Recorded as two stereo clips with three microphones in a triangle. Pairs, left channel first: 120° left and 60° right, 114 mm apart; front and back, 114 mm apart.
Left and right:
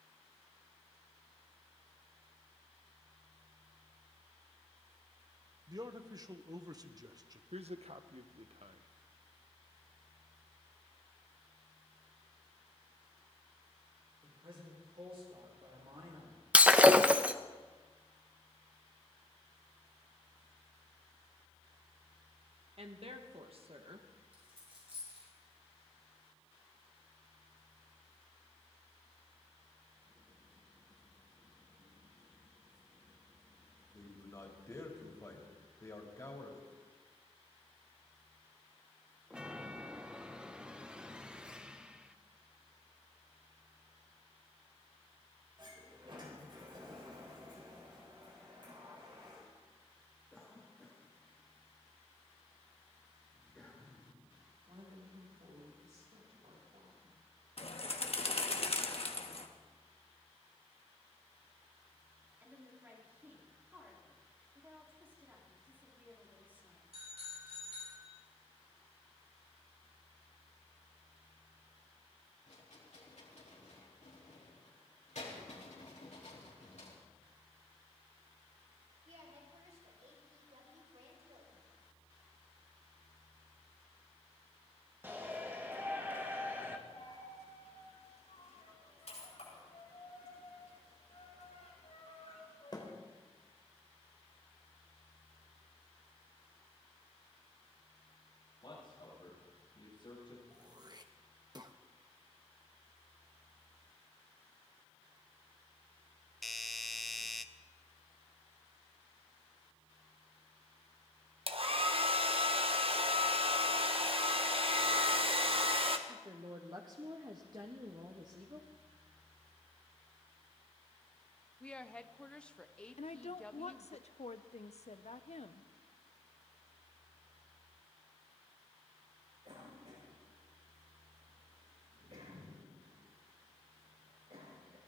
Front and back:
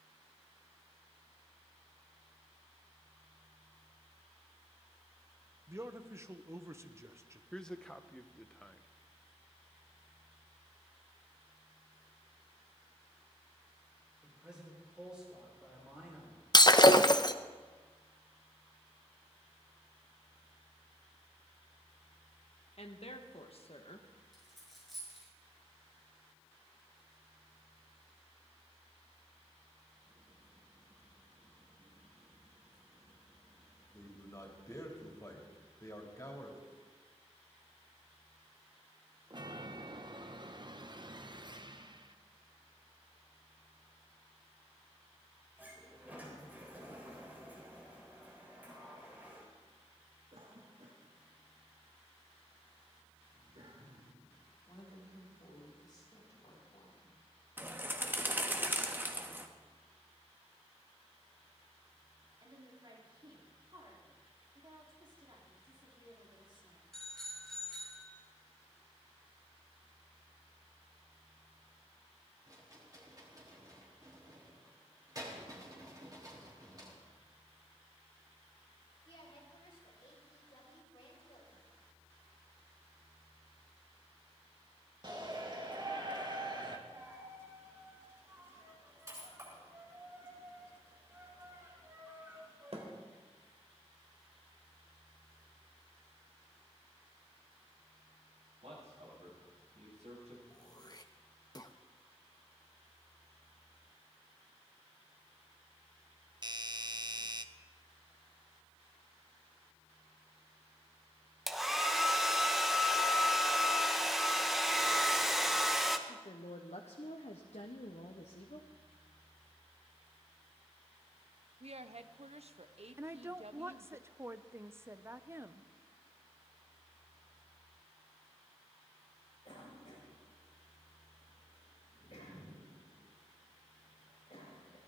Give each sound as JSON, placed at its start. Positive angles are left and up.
{"t": 5.7, "sound": "a man speaking", "azimuth_deg": -115, "distance_m": 0.9}
{"t": 7.5, "sound": "a man speaking", "azimuth_deg": -85, "distance_m": 0.9}
{"t": 14.2, "sound": "a man speaking", "azimuth_deg": -100, "distance_m": 4.5}
{"t": 16.5, "sound": "breaking glass", "azimuth_deg": 10, "distance_m": 0.7}
{"t": 22.8, "sound": "a woman speaking", "azimuth_deg": -30, "distance_m": 1.4}
{"t": 24.3, "sound": "a dropped coin", "azimuth_deg": -90, "distance_m": 7.5}
{"t": 29.9, "sound": "a crack", "azimuth_deg": 180, "distance_m": 10.0}
{"t": 33.9, "sound": "a man speaking", "azimuth_deg": 60, "distance_m": 3.0}
{"t": 39.3, "sound": "a chime", "azimuth_deg": -140, "distance_m": 0.7}
{"t": 45.6, "sound": "a sliding door", "azimuth_deg": -105, "distance_m": 4.0}
{"t": 50.3, "sound": "a cough", "azimuth_deg": -155, "distance_m": 2.5}
{"t": 54.7, "sound": "a woman speaking", "azimuth_deg": -50, "distance_m": 7.5}
{"t": 57.6, "sound": "a bird", "azimuth_deg": 110, "distance_m": 1.3}
{"t": 62.4, "sound": "a woman speaking", "azimuth_deg": -130, "distance_m": 3.5}
{"t": 66.9, "sound": "a bicycle bell", "azimuth_deg": -85, "distance_m": 5.5}
{"t": 72.5, "sound": "a rattle", "azimuth_deg": 125, "distance_m": 3.5}
{"t": 79.0, "sound": "a woman speaking", "azimuth_deg": -45, "distance_m": 5.5}
{"t": 85.0, "sound": "a shout", "azimuth_deg": -130, "distance_m": 2.5}
{"t": 86.9, "sound": "a dropped coin", "azimuth_deg": 120, "distance_m": 7.5}
{"t": 92.7, "sound": "a thud", "azimuth_deg": 170, "distance_m": 2.0}
{"t": 98.6, "sound": "a man speaking", "azimuth_deg": 170, "distance_m": 9.0}
{"t": 100.5, "sound": "throat clearing", "azimuth_deg": -35, "distance_m": 0.9}
{"t": 106.4, "sound": "a doorbell", "azimuth_deg": -150, "distance_m": 0.7}
{"t": 111.5, "sound": "a hair dryer", "azimuth_deg": -95, "distance_m": 1.0}
{"t": 116.1, "sound": "a woman speaking", "azimuth_deg": -10, "distance_m": 1.1}
{"t": 121.6, "sound": "a woman speaking", "azimuth_deg": -160, "distance_m": 0.8}
{"t": 123.0, "sound": "a woman speaking", "azimuth_deg": 110, "distance_m": 0.7}
{"t": 129.4, "sound": "a cough", "azimuth_deg": -45, "distance_m": 7.5}